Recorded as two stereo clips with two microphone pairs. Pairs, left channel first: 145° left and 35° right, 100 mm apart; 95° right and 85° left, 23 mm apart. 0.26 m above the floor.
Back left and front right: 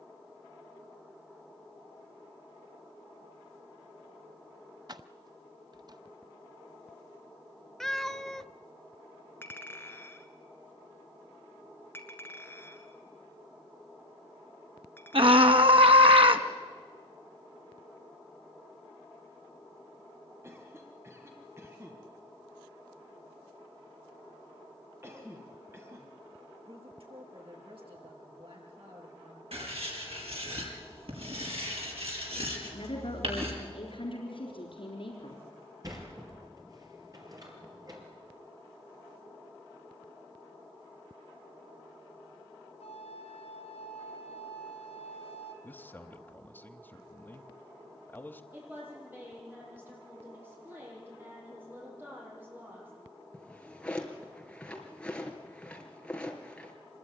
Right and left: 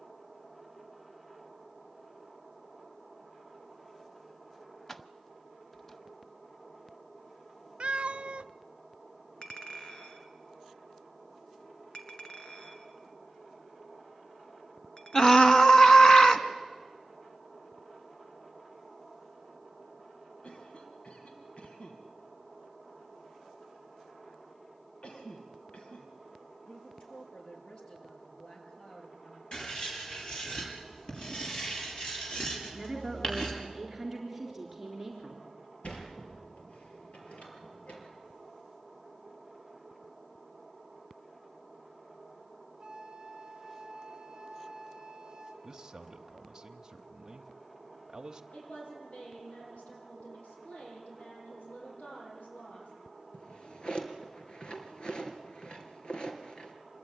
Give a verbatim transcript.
Ah! Another boatload of eight hundred fifty came in April. This sounded promising, certainly. Alice... It was in vain that Mister Fulton explained that his little daughter was lost.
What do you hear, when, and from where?
4.9 s keys jangling: 25° right, 0.8 m
7.8 s a cat meowing: 60° left, 0.7 m
9.4 s a clink: 145° right, 2.5 m
15.1 s a scream: 45° right, 2 m
20.4 s a cough: 95° right, 2.5 m
26.7 s a woman speaking: 55° right, 6 m
29.5 s writing: 50° right, 5.5 m
32.7 s a woman speaking: 175° left, 3.5 m
35.8 s a sliding door: 85° right, 4.5 m
42.8 s a flute: 150° left, 3 m
45.6 s a man speaking: 115° left, 0.9 m
48.5 s a woman speaking: 105° right, 10 m
53.3 s a drawer: 135° right, 3 m